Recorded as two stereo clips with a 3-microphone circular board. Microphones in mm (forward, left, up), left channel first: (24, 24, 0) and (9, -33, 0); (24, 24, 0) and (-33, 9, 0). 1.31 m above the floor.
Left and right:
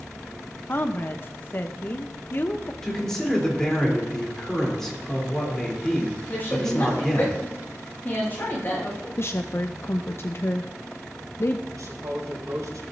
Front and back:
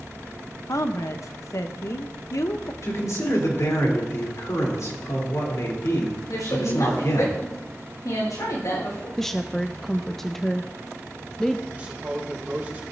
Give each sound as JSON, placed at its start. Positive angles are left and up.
{"t": 0.7, "sound": "a woman speaking", "azimuth_deg": 25, "distance_m": 0.8}
{"t": 2.8, "sound": "a man speaking", "azimuth_deg": -5, "distance_m": 3.5}
{"t": 6.3, "sound": "a woman speaking", "azimuth_deg": 20, "distance_m": 6.5}
{"t": 9.2, "sound": "a woman speaking", "azimuth_deg": 95, "distance_m": 0.5}
{"t": 11.7, "sound": "a man speaking", "azimuth_deg": -100, "distance_m": 4.5}